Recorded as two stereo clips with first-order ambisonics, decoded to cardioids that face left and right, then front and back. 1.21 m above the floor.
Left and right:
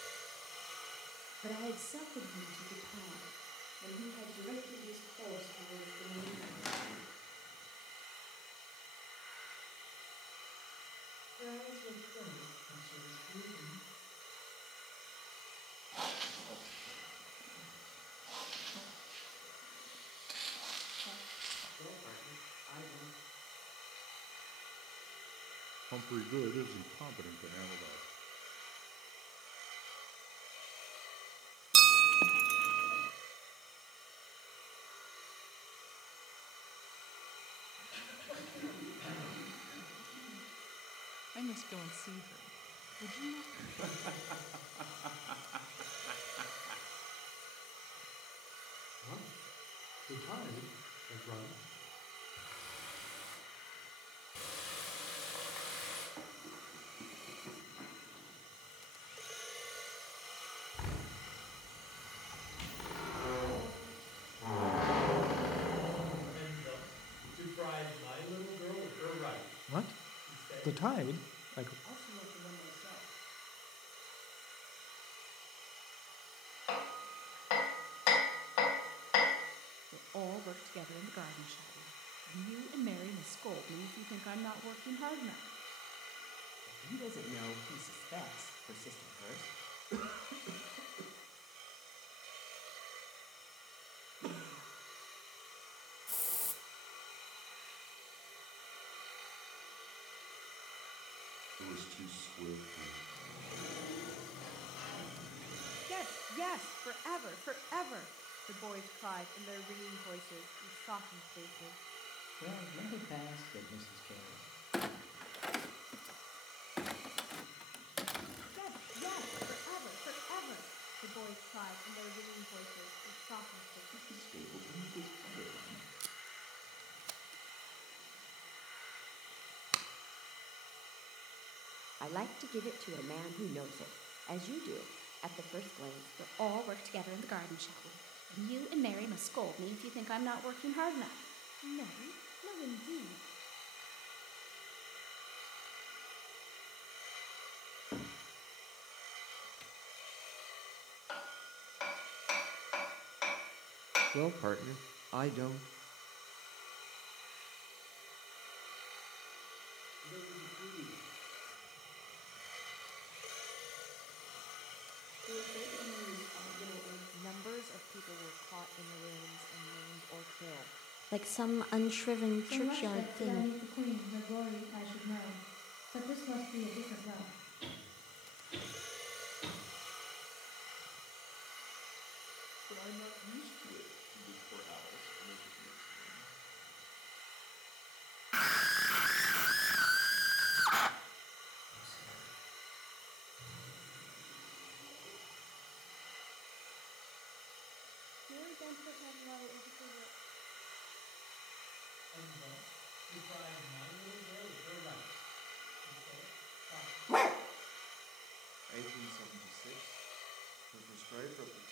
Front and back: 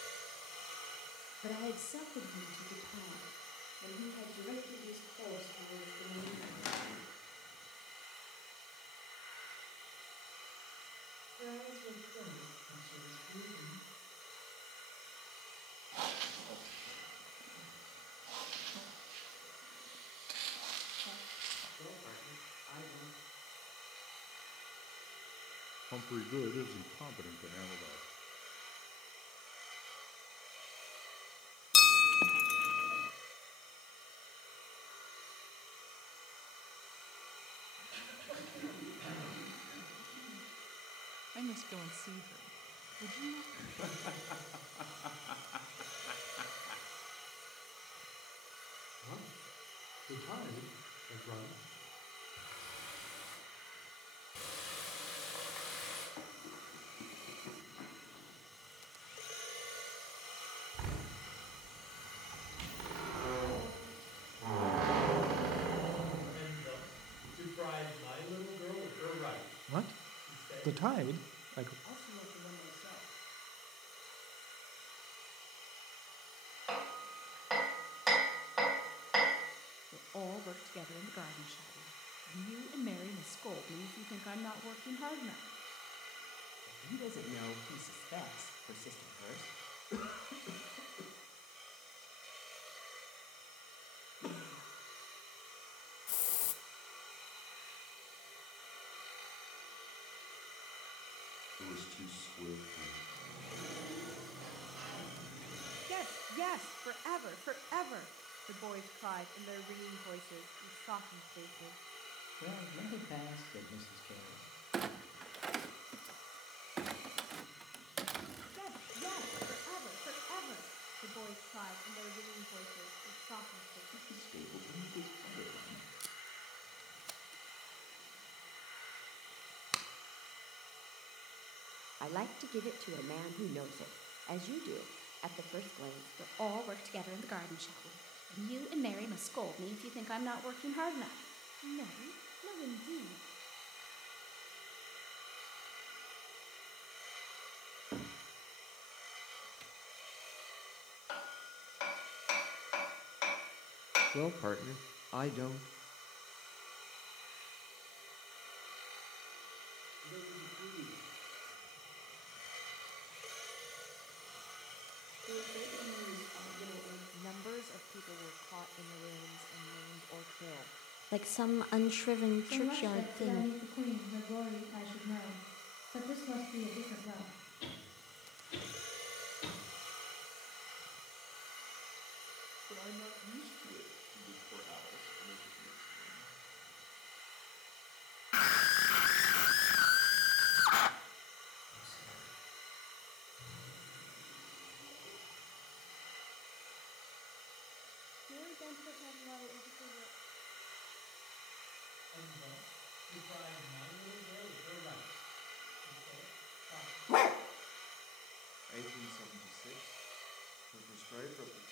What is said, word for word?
But I had suffered him to depart, and he had directed his course towards the moonlight. Her eyes were closed and she was breathing. Don't worry, I won't. Humphrey Good isn't competent to handle that. I must go and see her. Would you not? Huh? The time has run. Surprise my little girl with her right. What? The tide? Like, I'll see what you want myself. We'll all work together in the garden, shall we? And you and Mary must scold me if you think I'm not working hard enough. He doesn't know he suspects, persisted Hurst. It was too swift. Yes, yes, forever, forever, the boys cried in their ringing voices and softened faces. Well, let me pass, said Missus Carey. Yes, yes, forever, forever, the boys cried in their ringing voices and softened faces. Missus Stapleton was better. I like to give it to a man who knows it, as you do. At the first glance, we'll all work together in the garden, shall we? And you and Mary must scold me if you think I'm not working hard enough. No, no indeed. Well, partner, I don't. Numbers of people were caught in the ruins and maimed or killed. Like some unshriven so churchyard thing. Beneath the Queen, her glory, I should know. But this must be a different love. But I'm not used to it, this poor Alice. Mary bent her head low over her work. And thus, you cried, my little girl is her right. eighteen seventy-six, with the stripe of the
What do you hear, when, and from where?
1.4 s a woman speaking: 15° right, 2 m
6.2 s a crack: 15° left, 3 m
11.4 s a woman speaking: 140° left, 6 m
15.9 s breathing: 165° right, 1.5 m
21.8 s a woman speaking: 40° left, 4 m
25.9 s a man speaking: 65° right, 0.7 m
31.7 s a bell: 50° right, 0.5 m
37.8 s throat clearing: 150° left, 6 m
41.4 s a woman speaking: 140° left, 0.6 m
43.5 s laughter: 45° right, 2 m
49.0 s a man speaking: 35° left, 3 m
52.4 s a running tap: 50° left, 7 m
56.2 s running footsteps: 25° right, 3 m; by 58.4 s 10° left, 3.5 m
60.7 s a door slam: 150° left, 6 m
66.3 s a woman speaking: 50° left, 6.5 m
69.7 s a man speaking: 145° left, 0.7 m
71.8 s a man speaking: straight ahead, 2.5 m
76.7 s hammering: 100° left, 4 m
79.9 s a woman speaking: 75° right, 0.9 m
86.7 s a woman speaking: 20° left, 2 m
89.9 s a cough: 60° right, 1.5 m
96.1 s a hiss: 10° left, 0.9 m
101.6 s a man speaking: 70° right, 2 m
103.1 s a sliding door: 130° left, 4 m
105.9 s a woman speaking: 170° right, 0.9 m
112.4 s a man speaking: 35° left, 2 m
114.7 s a clunk: 165° left, 0.6 m
118.6 s a woman speaking: 95° left, 1.2 m
123.9 s a man speaking: 10° right, 2.5 m
126.0 s tape being pulled: 105° right, 0.8 m
132.0 s a woman speaking: 155° right, 1.0 m
136.2 s a woman speaking: 100° right, 1.1 m
141.6 s a woman speaking: 135° left, 0.9 m
147.9 s a cupboard door: 150° left, 0.6 m
151.1 s hammering: 25° left, 3 m
154.1 s a woman speaking: 65° right, 0.5 m
160.0 s a man speaking: 170° left, 2.5 m
165.3 s a woman speaking: straight behind, 3.5 m
167.1 s a woman speaking: 30° left, 0.8 m
171.1 s a woman speaking: 20° left, 0.5 m
172.4 s a woman speaking: 50° left, 2.5 m
177.6 s a whoosh: 10° right, 6 m
182.7 s a man speaking: 115° left, 2.5 m
188.3 s a scream: straight ahead, 1.0 m
191.7 s whispering: 45° left, 6.5 m
193.4 s a splash: 25° right, 6.5 m
198.3 s a woman speaking: 85° right, 0.8 m
202.1 s a woman speaking: 40° left, 6 m
207.1 s a dog barking: 5° left, 1.1 m
208.7 s a man speaking: 75° right, 1.8 m